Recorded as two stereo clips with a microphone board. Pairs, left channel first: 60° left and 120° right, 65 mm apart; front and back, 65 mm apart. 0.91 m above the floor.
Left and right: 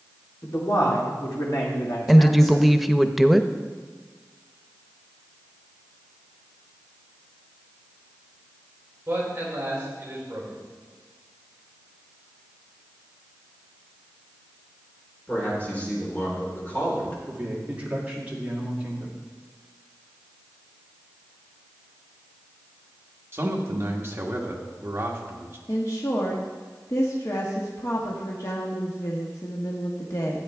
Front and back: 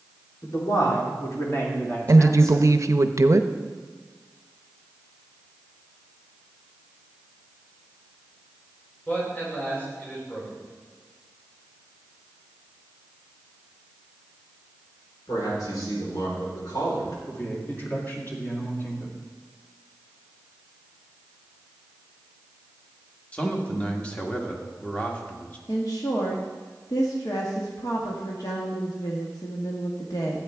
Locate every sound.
0.4 s a man speaking: 25° left, 3 m; by 2.7 s 90° left, 1.8 m
2.1 s a woman speaking: 150° left, 0.6 m
9.1 s a man speaking: 65° right, 4 m
15.3 s a man speaking: 5° right, 4 m
17.3 s a man speaking: 55° right, 2 m
23.3 s a man speaking: 70° right, 1.5 m
25.7 s a woman speaking: 25° left, 1.2 m